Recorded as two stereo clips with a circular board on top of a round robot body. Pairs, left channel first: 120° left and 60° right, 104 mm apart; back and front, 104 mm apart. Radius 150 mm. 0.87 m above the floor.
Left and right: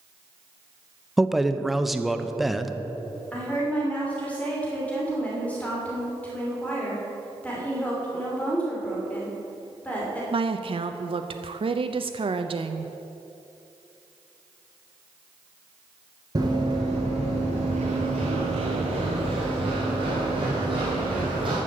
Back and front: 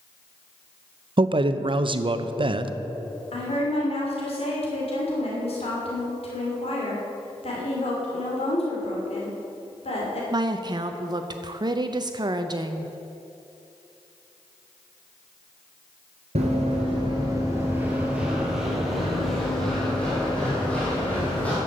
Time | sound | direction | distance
1.2 | a man speaking | 30° left | 0.7 m
3.3 | a woman speaking | 165° right | 3 m
10.3 | a woman speaking | 40° right | 0.7 m
16.4 | running footsteps | 10° right | 1.1 m